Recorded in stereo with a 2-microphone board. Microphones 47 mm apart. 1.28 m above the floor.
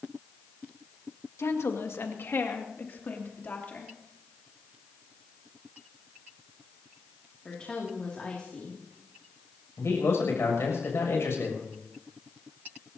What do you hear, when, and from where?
1.4 s a woman speaking: 75° left (ahead or behind), 1.8 m; by 3.9 s 35° left (ahead or behind), 3.5 m
7.5 s a woman speaking: 20° left (ahead or behind), 2.5 m
9.8 s a man speaking: 75° left (ahead or behind), 7 m